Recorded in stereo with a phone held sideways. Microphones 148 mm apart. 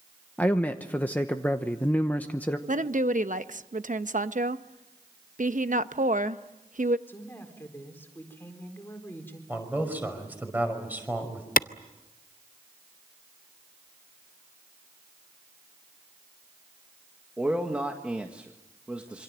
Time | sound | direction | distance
0.4 | a man speaking | 10° left (ahead or behind) | 1.0 m
2.7 | a woman speaking | 60° right (ahead or behind) | 0.9 m
7.1 | a woman speaking | 15° left (ahead or behind) | 4 m
9.5 | a man speaking | 10° right (ahead or behind) | 5.5 m
11.6 | a clap | 70° left (ahead or behind) | 0.5 m
17.4 | a man speaking | 10° right (ahead or behind) | 1.7 m